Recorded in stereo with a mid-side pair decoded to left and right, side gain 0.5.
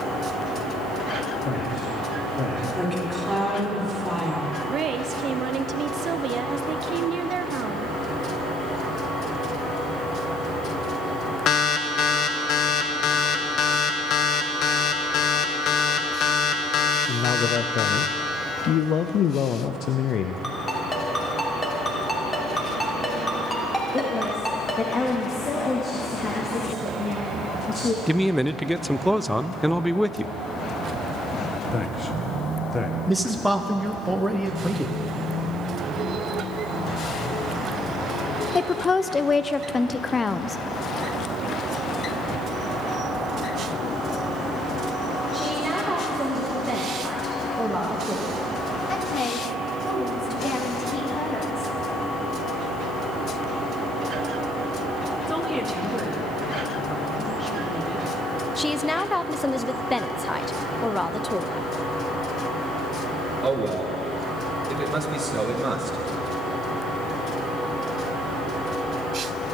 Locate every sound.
1.4 s a man speaking: 55° left, 3.5 m
2.8 s a woman speaking: straight ahead, 6 m
4.6 s a woman speaking: 55° right, 0.9 m
11.5 s an alarm: 60° left, 1.4 m
17.1 s a man speaking: 60° left, 0.6 m
20.4 s a ringtone: 15° left, 3 m
23.9 s a woman speaking: 35° left, 2.5 m
28.1 s a man speaking: straight ahead, 0.6 m
31.7 s a man speaking: 25° left, 1.6 m
33.1 s a man speaking: 5° right, 1.2 m
38.5 s a woman speaking: 30° left, 0.8 m
45.3 s a woman speaking: 15° right, 3 m
48.9 s a woman speaking: 45° left, 3 m
55.3 s a woman speaking: 10° left, 3.5 m
58.6 s a woman speaking: 15° left, 0.7 m
63.4 s a man speaking: 20° right, 2 m